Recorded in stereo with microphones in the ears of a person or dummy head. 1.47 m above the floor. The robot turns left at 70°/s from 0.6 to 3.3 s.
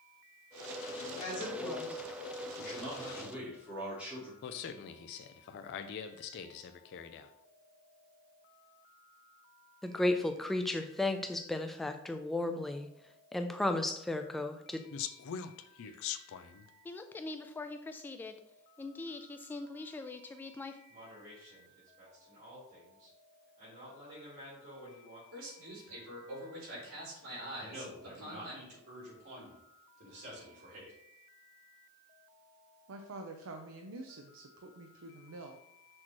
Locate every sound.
1.2 s a woman speaking: 45° left, 3.5 m; by 1.9 s 10° right, 3.5 m
2.6 s a man speaking: 125° right, 4 m; by 4.3 s 175° right, 4 m
4.4 s a man speaking: 55° left (ahead or behind), 0.6 m
9.8 s a woman speaking: centre (ahead or behind), 0.6 m
14.9 s a man speaking: 70° left (ahead or behind), 0.6 m
16.9 s a woman speaking: 10° left (ahead or behind), 0.5 m
20.9 s a man speaking: 40° right (ahead or behind), 4 m
25.3 s a man speaking: 70° right (ahead or behind), 3.5 m
27.5 s a man speaking: 55° right (ahead or behind), 4 m
32.9 s a woman speaking: 75° right (ahead or behind), 0.7 m